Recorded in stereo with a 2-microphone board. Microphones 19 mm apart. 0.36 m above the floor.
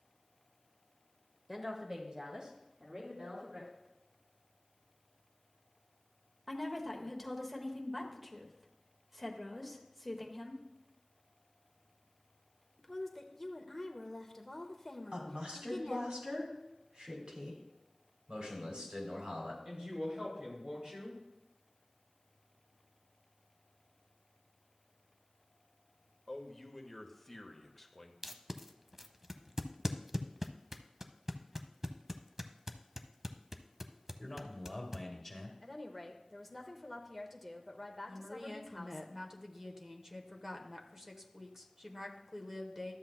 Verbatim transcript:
Send off the babies, Alice, and ring the bell for breakfast. I never thought you had told us anything but the truth, said Rose, soothing him. Suppose that you and I were left of all the family. A mustard blaster? Shrieked he. Motionless stood Norhala. And you will help him, won't you? Oh, you and your theory, exclaimed. You're not in love by any chance. At any rate, there was nothing for Lapierre to do but ride back to Marie Antoinette mounted the guillotine. She had forgotten that for six weeks she practically lived day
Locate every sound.
1.5 s a woman speaking: 10° right (ahead or behind), 1.0 m; by 3.7 s 45° right (ahead or behind), 3.5 m
6.5 s a woman speaking: 10° right (ahead or behind), 1.2 m
12.8 s a woman speaking: 20° left (ahead or behind), 0.8 m
15.1 s a woman speaking: 65° right (ahead or behind), 3 m
18.3 s a man speaking: 50° right (ahead or behind), 4 m
19.6 s a woman speaking: 65° right (ahead or behind), 5 m
26.3 s a man speaking: 10° left (ahead or behind), 0.9 m
28.2 s tape being pulled: 20° right (ahead or behind), 0.5 m
34.2 s a man speaking: 10° left (ahead or behind), 1.6 m
35.6 s a woman speaking: 5° right (ahead or behind), 0.9 m
38.1 s a woman speaking: 25° right (ahead or behind), 0.8 m